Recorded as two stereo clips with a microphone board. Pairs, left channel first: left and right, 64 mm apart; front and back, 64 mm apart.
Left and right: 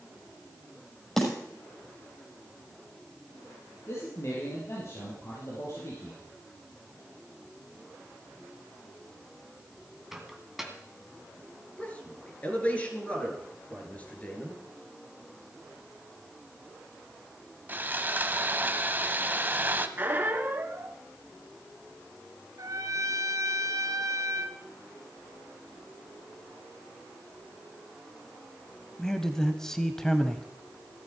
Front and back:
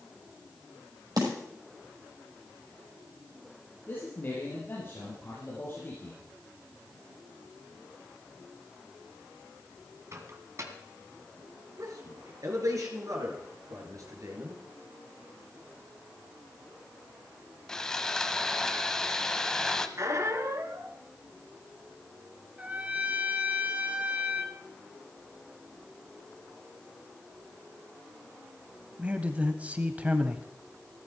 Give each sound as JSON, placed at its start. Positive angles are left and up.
{"t": 1.2, "sound": "a snare drum", "azimuth_deg": 170, "distance_m": 6.0}
{"t": 3.9, "sound": "a man speaking", "azimuth_deg": 55, "distance_m": 5.5}
{"t": 10.1, "sound": "a microwave", "azimuth_deg": -175, "distance_m": 2.0}
{"t": 11.8, "sound": "a man speaking", "azimuth_deg": 155, "distance_m": 4.5}
{"t": 17.7, "sound": "sawing", "azimuth_deg": -75, "distance_m": 0.9}
{"t": 20.0, "sound": "a squeak", "azimuth_deg": -150, "distance_m": 1.6}
{"t": 22.6, "sound": "a trumpet", "azimuth_deg": -115, "distance_m": 1.2}
{"t": 29.0, "sound": "a man speaking", "azimuth_deg": 160, "distance_m": 1.0}